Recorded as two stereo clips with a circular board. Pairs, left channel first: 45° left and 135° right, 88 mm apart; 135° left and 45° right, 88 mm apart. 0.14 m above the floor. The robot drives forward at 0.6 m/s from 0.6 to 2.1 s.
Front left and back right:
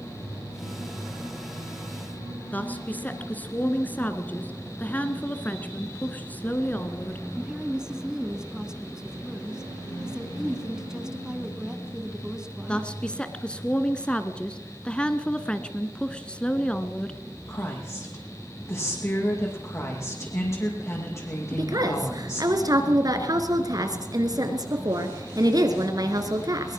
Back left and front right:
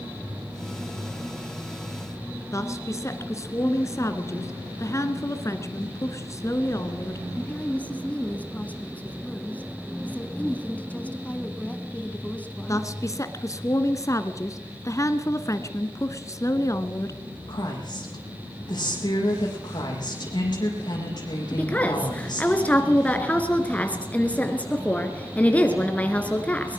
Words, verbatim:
Thus, beset with swarming savages, the handful of Frenchmen pushed slowly onward. Comparing Missus Lily's prospects with hers, is there anything to justify regret for the divorced wife? Thus, beset with swarming savages, the handful of Frenchmen pushed slowly onward. Christ, the Spirit of Christ, interpenetrating Because ours. I was talking about household tasks in the sentence before, and it is one of my household tasks.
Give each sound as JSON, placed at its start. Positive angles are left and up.
{"t": 2.5, "sound": "a woman speaking", "azimuth_deg": 105, "distance_m": 1.7}
{"t": 7.4, "sound": "a woman speaking", "azimuth_deg": 160, "distance_m": 1.4}
{"t": 12.7, "sound": "a woman speaking", "azimuth_deg": 115, "distance_m": 1.3}
{"t": 17.5, "sound": "a woman speaking", "azimuth_deg": 100, "distance_m": 7.0}
{"t": 21.5, "sound": "a woman speaking", "azimuth_deg": -155, "distance_m": 2.5}